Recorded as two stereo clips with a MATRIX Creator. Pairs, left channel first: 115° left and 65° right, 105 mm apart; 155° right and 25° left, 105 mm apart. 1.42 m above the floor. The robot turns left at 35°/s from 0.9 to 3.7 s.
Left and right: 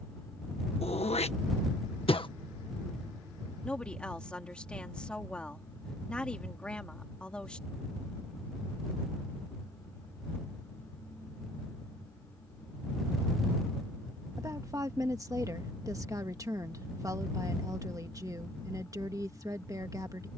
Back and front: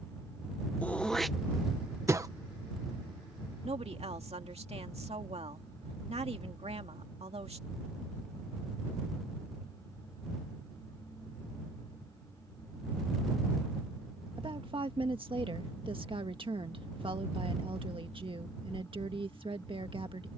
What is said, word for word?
Nobody else understands so well. Not even Grandma, although she... About five minutes later, this guy returned, followed by an elderly Jew in a dirty, threadbare gabardine.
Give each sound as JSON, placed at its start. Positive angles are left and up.
{"t": 0.8, "sound": "throat clearing", "azimuth_deg": 125}
{"t": 3.6, "sound": "a woman speaking", "azimuth_deg": 35}
{"t": 14.4, "sound": "a woman speaking", "azimuth_deg": -10}